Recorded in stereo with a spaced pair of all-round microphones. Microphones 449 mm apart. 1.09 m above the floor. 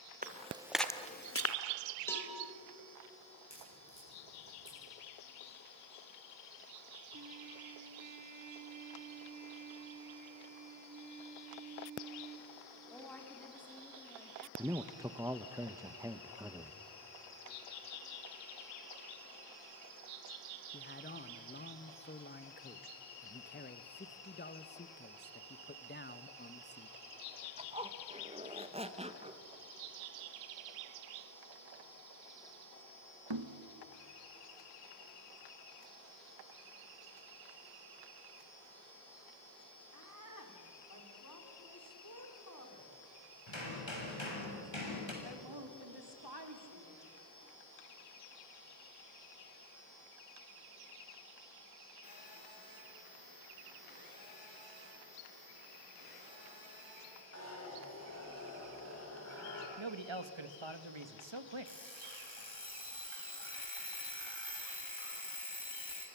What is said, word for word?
I know it took all the courage I had to utter it. He had on a long fur-lined coat, and he carried a fifty dollar suitcase that he put down on the seat. Nobody else could have thought of the reason so quick.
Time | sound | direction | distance
0.2 | footsteps | 20° right (ahead or behind) | 1.7 m
2.1 | a cowbell | 5° left (ahead or behind) | 3 m
3.5 | a crack | 65° right (ahead or behind) | 8 m
7.1 | a trumpet | 40° right (ahead or behind) | 2.0 m
12.9 | a woman speaking | 5° left (ahead or behind) | 3.5 m
14.6 | a man speaking | 5° right (ahead or behind) | 0.7 m
20.7 | a man speaking | 25° left (ahead or behind) | 0.8 m
27.6 | a zipper | 15° right (ahead or behind) | 1.2 m
33.3 | knocking | 65° right (ahead or behind) | 1.1 m
39.9 | a woman speaking | 45° left (ahead or behind) | 3.5 m
43.5 | hammering | 80° left | 6.5 m
45.2 | a woman speaking | 60° right (ahead or behind) | 3 m
52.0 | a phone buzzing | 50° left (ahead or behind) | 5.5 m
57.3 | a zipper | 35° left (ahead or behind) | 6 m
59.8 | a man speaking | 85° right | 1.3 m
61.6 | an alarm clock | 85° right | 4 m